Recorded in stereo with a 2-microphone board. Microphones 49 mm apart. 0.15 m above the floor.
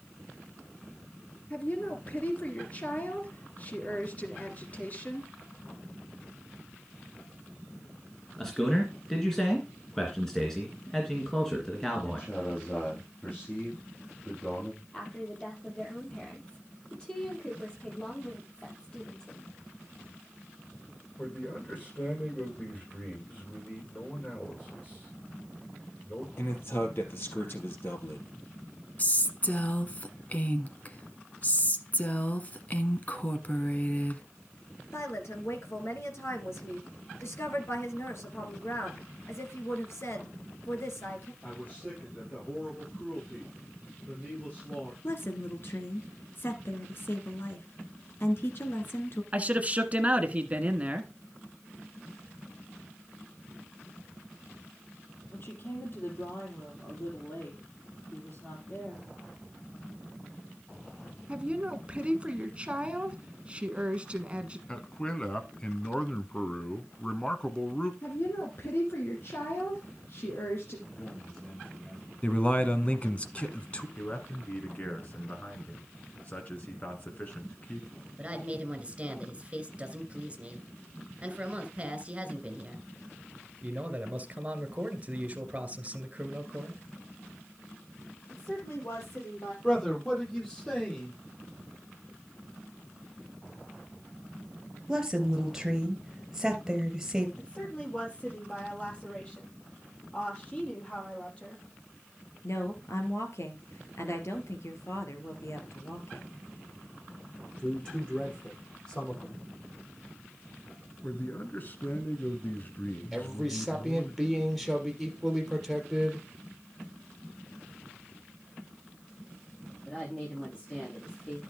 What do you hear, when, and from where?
1.5 s a woman speaking: 30° left (ahead or behind), 3 m
8.4 s a man speaking: 10° left (ahead or behind), 2.5 m
12.0 s a man speaking: 25° left (ahead or behind), 6 m
14.9 s a woman speaking: 20° left (ahead or behind), 5 m
21.2 s a man speaking: 35° left (ahead or behind), 10 m
26.4 s a man speaking: 50° left (ahead or behind), 3.5 m
29.0 s a woman speaking: 30° left (ahead or behind), 1.2 m
34.9 s a woman speaking: 60° left (ahead or behind), 2 m
41.4 s a man speaking: 30° left (ahead or behind), 6.5 m
45.0 s a woman speaking: 50° left (ahead or behind), 1.7 m
49.3 s a man speaking: 30° right (ahead or behind), 1.4 m
55.3 s a woman speaking: 50° left (ahead or behind), 4 m
61.3 s a woman speaking: 25° right (ahead or behind), 1.1 m
64.7 s a man speaking: 20° left (ahead or behind), 1.1 m
68.0 s a woman speaking: 50° left (ahead or behind), 2.5 m
70.9 s a man speaking: 15° left (ahead or behind), 9 m
72.2 s a man speaking: 25° left (ahead or behind), 1.2 m
74.0 s a man speaking: 35° left (ahead or behind), 2 m
78.2 s a woman speaking: 25° right (ahead or behind), 2 m
83.6 s a man speaking: 25° right (ahead or behind), 1.9 m
88.3 s a woman speaking: 60° left (ahead or behind), 5 m
89.6 s a man speaking: 15° left (ahead or behind), 5.5 m
94.9 s a woman speaking: 10° right (ahead or behind), 3 m
97.4 s a woman speaking: 25° left (ahead or behind), 4.5 m
102.4 s a woman speaking: 65° left (ahead or behind), 2.5 m
107.6 s a man speaking: 20° left (ahead or behind), 8.5 m
111.0 s a man speaking: 35° left (ahead or behind), 1.4 m
113.1 s a man speaking: 5° left (ahead or behind), 3.5 m
119.8 s a woman speaking: 25° left (ahead or behind), 8 m